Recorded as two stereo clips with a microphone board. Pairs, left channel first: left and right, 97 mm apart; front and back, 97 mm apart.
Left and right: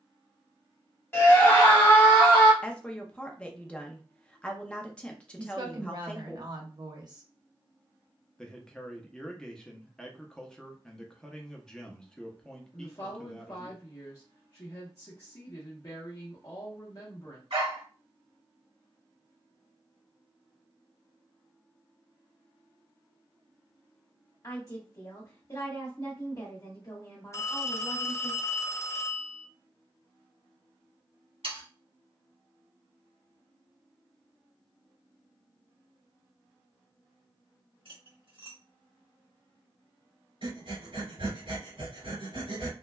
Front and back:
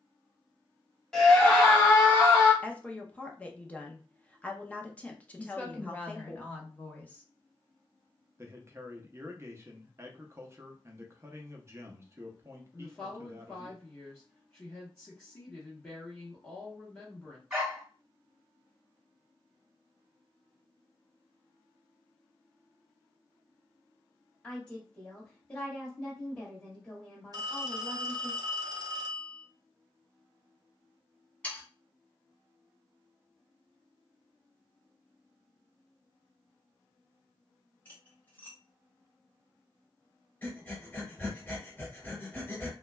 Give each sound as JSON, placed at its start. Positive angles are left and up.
{"t": 1.1, "sound": "a scream", "azimuth_deg": 80, "distance_m": 1.0}
{"t": 2.6, "sound": "a woman speaking", "azimuth_deg": 40, "distance_m": 0.5}
{"t": 5.4, "sound": "a woman speaking", "azimuth_deg": -65, "distance_m": 0.8}
{"t": 8.4, "sound": "a man speaking", "azimuth_deg": 165, "distance_m": 0.6}
{"t": 12.7, "sound": "a woman speaking", "azimuth_deg": 55, "distance_m": 0.9}
{"t": 17.5, "sound": "a dog barking", "azimuth_deg": -95, "distance_m": 1.4}
{"t": 24.4, "sound": "a woman speaking", "azimuth_deg": 70, "distance_m": 1.3}
{"t": 27.3, "sound": "a phone ringing", "azimuth_deg": 145, "distance_m": 0.6}
{"t": 31.4, "sound": "sawing", "azimuth_deg": -75, "distance_m": 1.6}
{"t": 37.9, "sound": "cutlery clinking", "azimuth_deg": -65, "distance_m": 1.8}
{"t": 40.4, "sound": "breathing", "azimuth_deg": -65, "distance_m": 1.7}